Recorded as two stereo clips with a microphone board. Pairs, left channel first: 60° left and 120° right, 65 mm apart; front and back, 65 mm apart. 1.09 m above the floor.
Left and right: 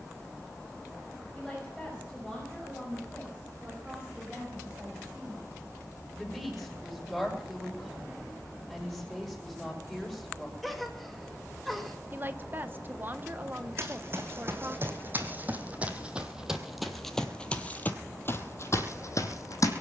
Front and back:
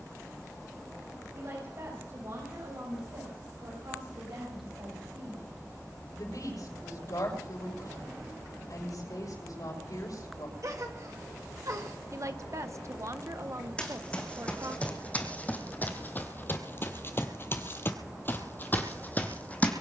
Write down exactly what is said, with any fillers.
He liked best to wander along the cliffs or across the downs beside the sea. The beast was darkly reclining, and his face was not pierced from He liked best to wander along the cliffs or across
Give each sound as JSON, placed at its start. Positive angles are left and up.
{"t": 1.4, "sound": "a woman speaking", "azimuth_deg": 150, "distance_m": 6.0}
{"t": 6.2, "sound": "a woman speaking", "azimuth_deg": -25, "distance_m": 6.0}
{"t": 10.6, "sound": "a gasp", "azimuth_deg": 150, "distance_m": 1.9}
{"t": 12.1, "sound": "a woman speaking", "azimuth_deg": -165, "distance_m": 1.0}
{"t": 13.8, "sound": "running footsteps", "azimuth_deg": -75, "distance_m": 3.0}